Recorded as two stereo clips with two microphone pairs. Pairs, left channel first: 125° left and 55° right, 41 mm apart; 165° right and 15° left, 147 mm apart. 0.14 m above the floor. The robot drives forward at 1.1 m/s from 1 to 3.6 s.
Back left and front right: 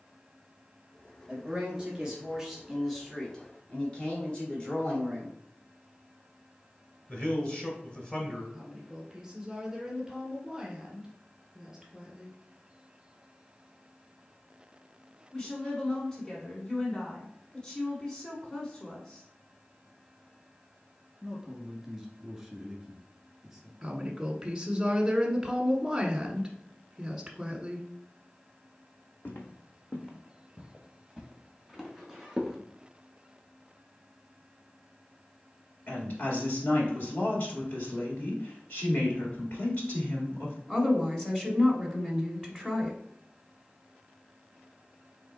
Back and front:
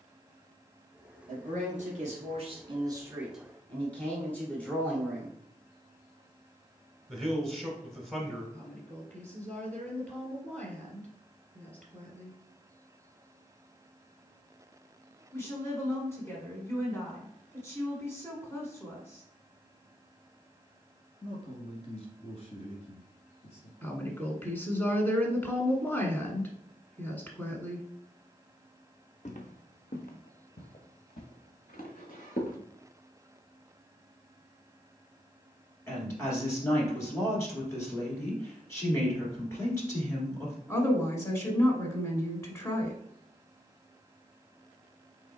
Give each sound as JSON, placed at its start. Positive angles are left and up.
{"t": 1.3, "sound": "a man speaking", "azimuth_deg": 10, "distance_m": 2.5}
{"t": 7.1, "sound": "a man speaking", "azimuth_deg": 115, "distance_m": 1.4}
{"t": 8.5, "sound": "a woman speaking", "azimuth_deg": -110, "distance_m": 1.5}
{"t": 15.3, "sound": "a woman speaking", "azimuth_deg": 160, "distance_m": 1.0}
{"t": 21.2, "sound": "a man speaking", "azimuth_deg": -150, "distance_m": 1.8}
{"t": 23.8, "sound": "a woman speaking", "azimuth_deg": -115, "distance_m": 1.1}
{"t": 29.2, "sound": "footsteps", "azimuth_deg": 160, "distance_m": 0.6}
{"t": 35.9, "sound": "a woman speaking", "azimuth_deg": 125, "distance_m": 2.0}
{"t": 40.7, "sound": "a woman speaking", "azimuth_deg": 180, "distance_m": 1.1}